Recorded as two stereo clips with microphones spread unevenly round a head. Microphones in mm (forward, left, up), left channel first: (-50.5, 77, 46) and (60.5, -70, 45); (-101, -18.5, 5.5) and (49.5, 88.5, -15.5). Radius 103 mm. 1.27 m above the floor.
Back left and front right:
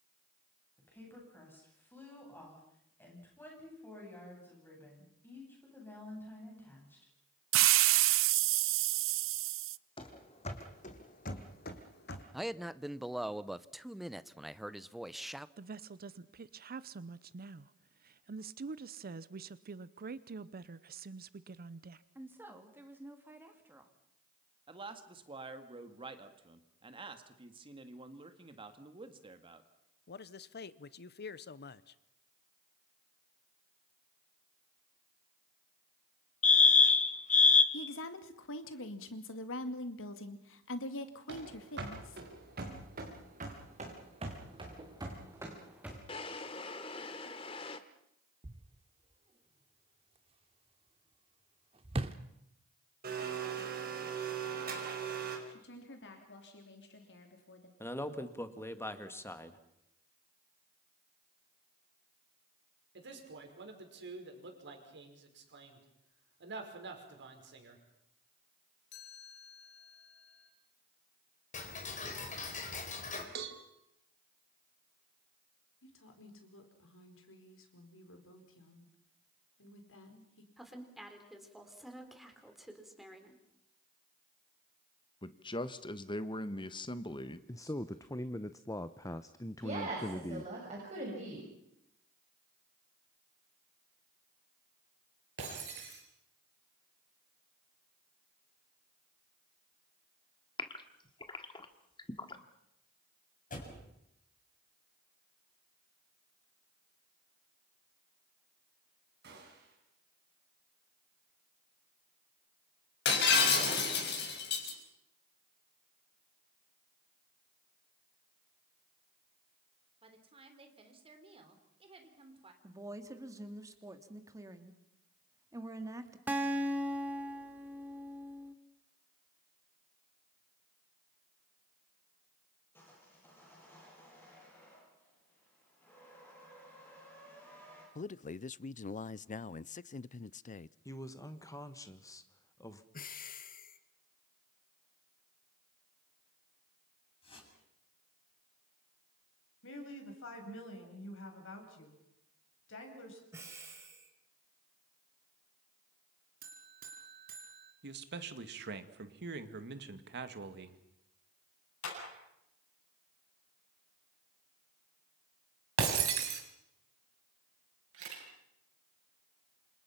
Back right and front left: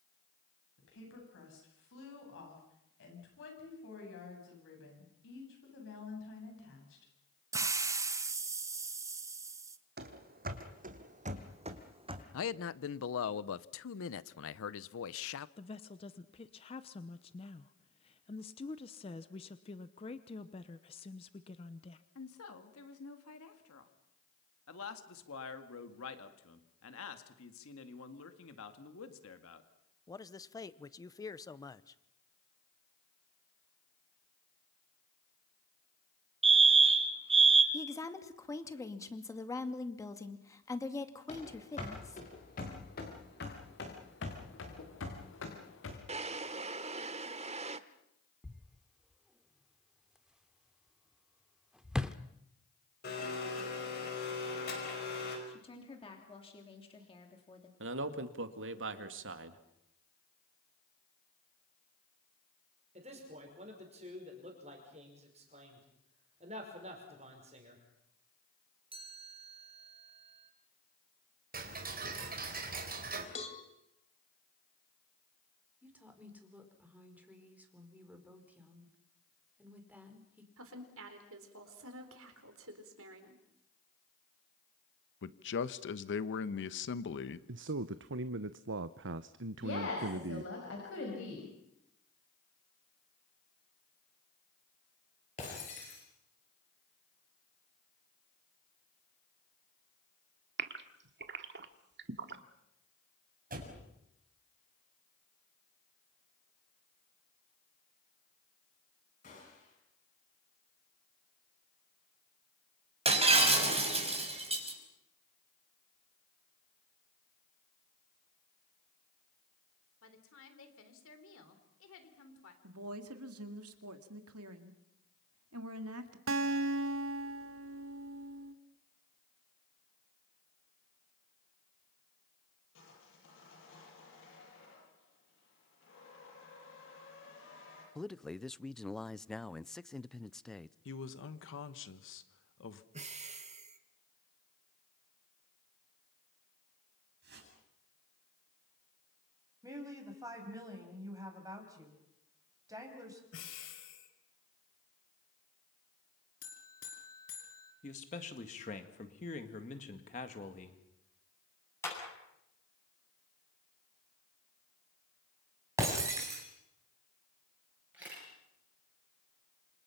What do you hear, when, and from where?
0.8 s a woman speaking: 155° right, 10 m
7.5 s a hiss: 40° right, 0.5 m
10.0 s running footsteps: 65° left, 2.5 m; by 12.2 s 100° left, 2.5 m
12.3 s a man speaking: 140° right, 0.8 m
15.6 s a woman speaking: 80° right, 0.8 m
22.1 s a woman speaking: 130° right, 3 m
24.7 s a man speaking: 120° right, 1.9 m
30.1 s a man speaking: 145° left, 1.0 m
36.4 s a fire alarm: 85° left, 1.8 m
37.7 s a woman speaking: 140° left, 2 m
41.3 s running footsteps: 85° right, 7 m; by 46.0 s 135° right, 5.5 m
46.1 s a drawer: 80° left, 1.1 m
48.4 s a thud: 60° right, 0.9 m
53.0 s a blender: 95° right, 5.5 m
55.5 s a woman speaking: 155° left, 3.5 m
57.8 s a man speaking: 50° left, 1.9 m
63.0 s a man speaking: 25° right, 5.5 m
68.9 s a chime: 95° left, 4 m
71.5 s ticking: 75° left, 3.5 m
73.3 s a cowbell: 90° right, 2 m
75.8 s a woman speaking: 115° left, 4.5 m
80.6 s a woman speaking: 35° left, 4 m
85.2 s a man speaking: 165° right, 1.1 m
87.5 s a man speaking: 55° left, 0.7 m
89.6 s a woman speaking: 110° right, 6 m
95.4 s breaking glass: 85° right, 9.5 m
100.6 s a gasp: 60° left, 1.5 m
103.5 s a door slam: 80° left, 7 m
109.2 s a gunshot: 90° right, 5.5 m
113.0 s breaking glass: 95° left, 5.5 m
120.0 s a woman speaking: 115° right, 3.5 m
122.6 s a woman speaking: 20° left, 2 m
126.3 s a guitar: 30° left, 1.6 m
132.8 s sawing: 155° right, 9.5 m
137.9 s a man speaking: 120° left, 0.5 m
140.8 s a man speaking: 160° right, 1.6 m
142.9 s breathing: 85° left, 1.5 m
147.2 s a whoosh: 65° left, 8 m
149.6 s a woman speaking: 110° left, 6.5 m
153.3 s breathing: 130° right, 3 m
156.4 s a buzzer: 95° right, 3.5 m
157.8 s a man speaking: 85° right, 2.0 m
161.8 s a clap: 140° left, 9 m
165.8 s breaking glass: 45° right, 4.5 m
167.9 s a camera shutter: 50° right, 7.5 m